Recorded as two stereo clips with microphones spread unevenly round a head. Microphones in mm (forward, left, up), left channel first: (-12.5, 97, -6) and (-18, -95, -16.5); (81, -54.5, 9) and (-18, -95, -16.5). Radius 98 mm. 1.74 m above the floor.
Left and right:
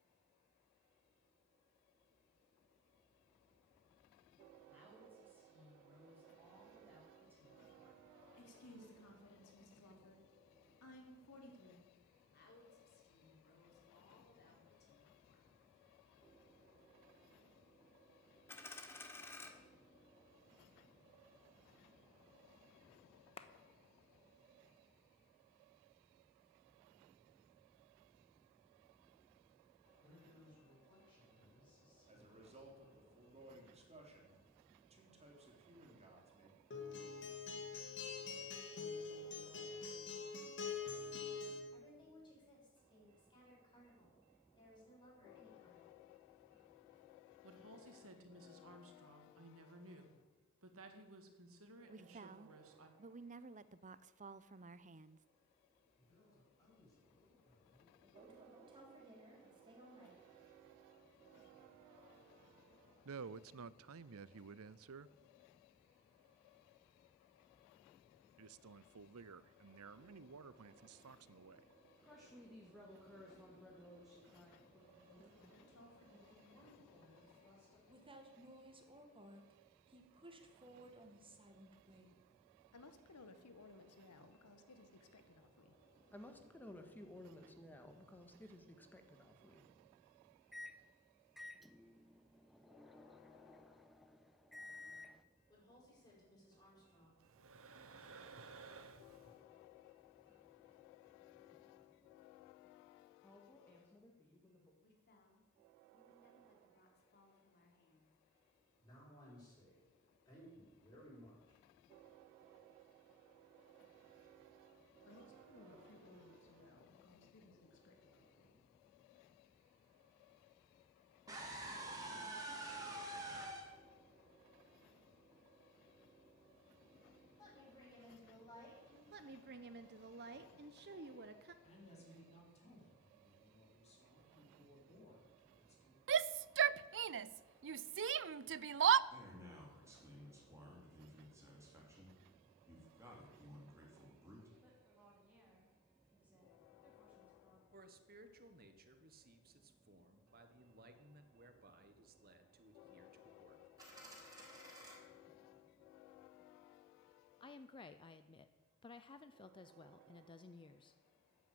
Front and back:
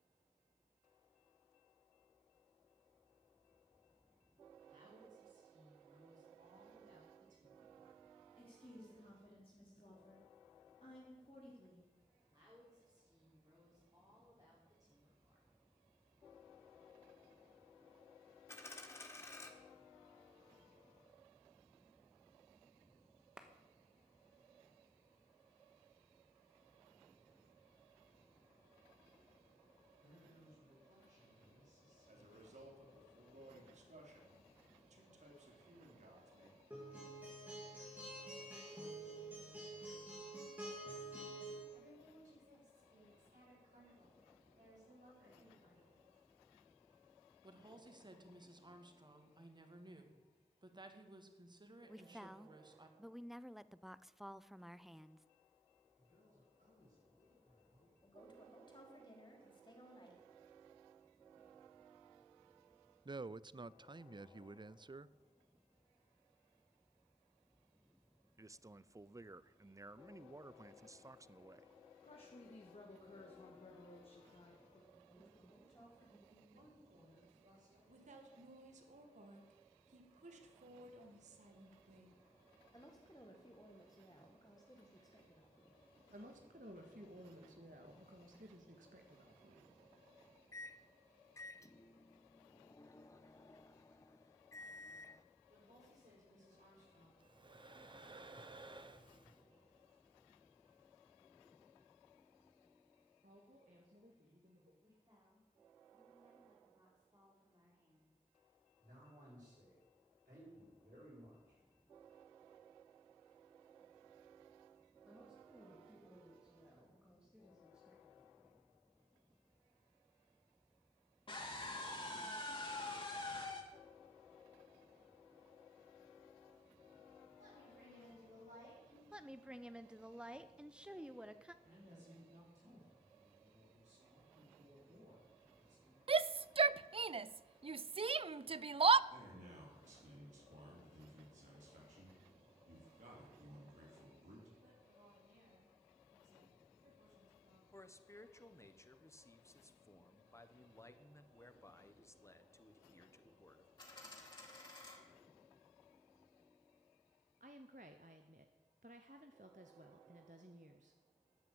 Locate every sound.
4.7 s a woman speaking: 170° right, 7.5 m
8.4 s a woman speaking: 85° left, 4 m
12.3 s a woman speaking: 125° left, 5 m
18.5 s a dropped coin: 20° left, 1.5 m
23.4 s a clap: 100° left, 0.9 m
30.0 s a man speaking: 155° left, 8 m
32.1 s a man speaking: 150° right, 3.5 m
36.7 s a guitar: 120° left, 2.5 m
41.7 s a woman speaking: 155° left, 8 m
47.4 s a woman speaking: 110° right, 2.5 m
51.9 s a woman speaking: 55° right, 0.6 m
56.0 s a man speaking: 160° left, 9 m
58.0 s a woman speaking: 25° right, 4.5 m
63.0 s a man speaking: 110° right, 0.6 m
68.4 s a man speaking: 90° right, 0.7 m
72.0 s a woman speaking: straight ahead, 2.5 m
74.9 s a woman speaking: 100° left, 6 m
76.3 s a woman speaking: 160° left, 8.5 m
77.9 s a woman speaking: 155° right, 2 m
82.7 s a woman speaking: 95° left, 1.7 m
86.1 s a woman speaking: 170° left, 1.7 m
90.5 s a microwave: straight ahead, 0.8 m
95.5 s a woman speaking: 160° left, 8 m
97.2 s breathing: 110° right, 1.2 m
103.2 s a woman speaking: 165° left, 2 m
104.8 s a woman speaking: 125° left, 3.5 m
108.8 s a man speaking: 165° left, 9 m
115.0 s a woman speaking: 115° left, 3 m
121.3 s a scream: 20° right, 4 m
127.4 s a woman speaking: 160° left, 9 m
129.1 s a woman speaking: 70° right, 0.7 m
131.6 s a man speaking: 145° left, 5 m
136.1 s a shout: 120° right, 0.6 m
139.1 s a man speaking: 170° right, 3.5 m
144.6 s a woman speaking: 175° right, 3.5 m
147.7 s a man speaking: 45° right, 1.5 m
153.8 s a dropped coin: 20° right, 4 m
157.4 s a woman speaking: 155° left, 0.6 m